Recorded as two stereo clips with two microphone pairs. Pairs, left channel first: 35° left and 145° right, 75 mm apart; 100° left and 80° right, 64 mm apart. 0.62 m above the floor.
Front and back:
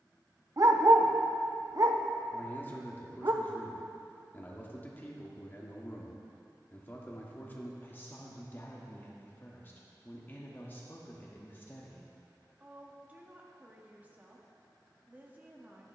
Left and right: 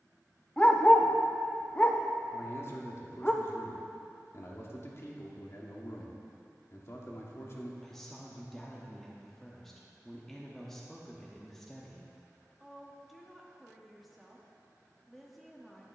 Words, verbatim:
I answered that the push was real, and I left it to people who had no room, and thought that my fortune... I saw you doubted me at the first, when Annabelle spoke of it in the study. Oh, do not hurry yourself. Lizzie and I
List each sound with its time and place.
0.6 s a dog barking: 170° left, 0.7 m
2.3 s a man speaking: 85° left, 1.2 m
7.8 s a woman speaking: 20° left, 1.0 m
12.6 s a woman speaking: 170° right, 1.0 m